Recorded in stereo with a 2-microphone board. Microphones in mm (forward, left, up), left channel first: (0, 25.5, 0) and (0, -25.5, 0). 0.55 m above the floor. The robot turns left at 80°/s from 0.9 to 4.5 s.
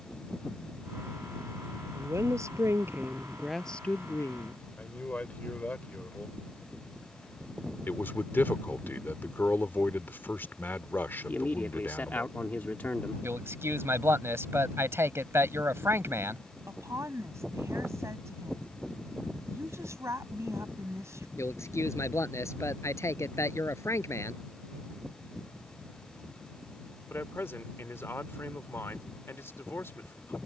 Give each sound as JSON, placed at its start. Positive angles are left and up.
{"t": 1.9, "sound": "a woman speaking", "azimuth_deg": -55}
{"t": 4.8, "sound": "a man speaking", "side_deg": 35}
{"t": 7.9, "sound": "a man speaking", "side_deg": 45}
{"t": 11.3, "sound": "a man speaking", "side_deg": 40}
{"t": 13.2, "sound": "a man speaking", "side_deg": -55}
{"t": 16.7, "sound": "a woman speaking", "side_deg": -75}
{"t": 21.4, "sound": "a man speaking", "side_deg": 75}
{"t": 27.1, "sound": "a man speaking", "side_deg": 55}